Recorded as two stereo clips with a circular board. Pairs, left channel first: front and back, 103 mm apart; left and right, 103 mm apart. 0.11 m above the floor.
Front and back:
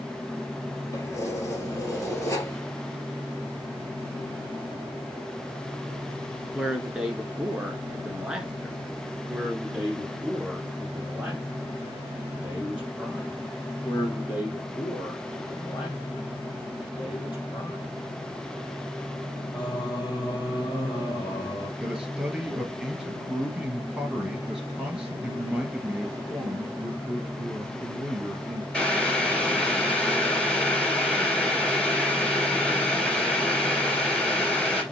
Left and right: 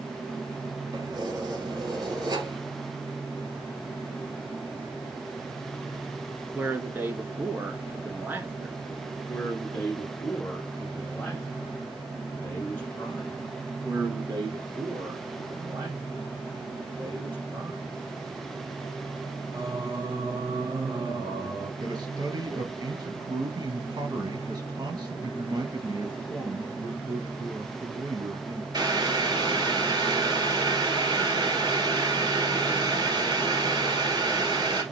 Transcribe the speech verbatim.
Where the day before had been laughter. Where the day before had been laughter. The day was prime. Where the day before had been laughter. The day was prime. Uh, but a study of ancient Peruvian pottery has constantly reminded me of one with the familiar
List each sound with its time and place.
0.9 s keys jangling: 55° right, 1.8 m
6.5 s a man speaking: 115° right, 1.2 m
9.3 s a man speaking: 120° left, 1.3 m
13.8 s a man speaking: 45° right, 3 m
19.5 s singing: 45° right, 2.5 m
21.8 s a man speaking: 100° right, 1.7 m
28.7 s boiling: 80° right, 2 m